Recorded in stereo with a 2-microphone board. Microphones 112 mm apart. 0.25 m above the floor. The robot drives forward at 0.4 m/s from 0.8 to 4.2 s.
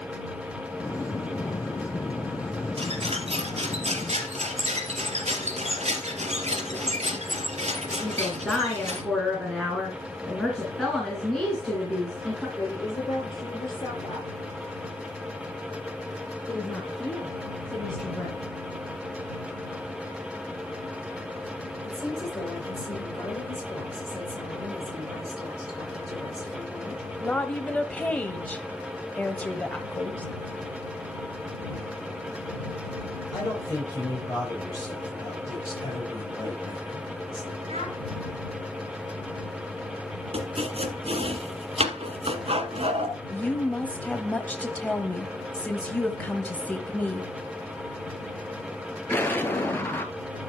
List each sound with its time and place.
2.8 s a squeak: 60° right (ahead or behind), 2 m; by 9.0 s 70° right (ahead or behind), 1.9 m
8.0 s a woman speaking: centre (ahead or behind), 3 m
12.6 s a woman speaking: 35° left (ahead or behind), 7 m
16.5 s a woman speaking: 10° left (ahead or behind), 2 m
21.8 s a woman speaking: 30° left (ahead or behind), 5 m
27.2 s a woman speaking: 10° left (ahead or behind), 1.1 m
33.3 s a man speaking: 30° left (ahead or behind), 6.5 m
37.7 s a child speaking: 65° right (ahead or behind), 4 m
40.3 s chopping: 60° right (ahead or behind), 1.3 m
43.3 s a woman speaking: 15° left (ahead or behind), 1.0 m
49.1 s an explosion: 20° left (ahead or behind), 0.9 m